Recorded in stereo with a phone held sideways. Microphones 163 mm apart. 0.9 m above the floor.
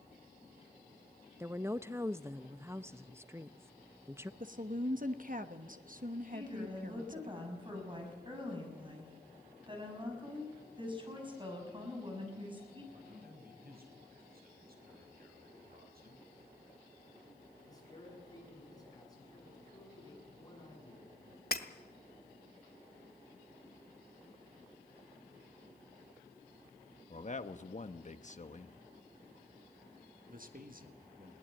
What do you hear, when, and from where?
1.4 s a woman speaking: 15° right (ahead or behind), 0.6 m
4.4 s a woman speaking: 50° right (ahead or behind), 1.0 m
6.3 s a woman speaking: 30° right (ahead or behind), 6.5 m
12.9 s a man speaking: 65° right (ahead or behind), 5.5 m
17.7 s a man speaking: 20° left (ahead or behind), 7.5 m
21.5 s breaking glass: 60° left (ahead or behind), 1.4 m
27.1 s a man speaking: 45° left (ahead or behind), 1.0 m
30.3 s a man speaking: 55° right (ahead or behind), 1.6 m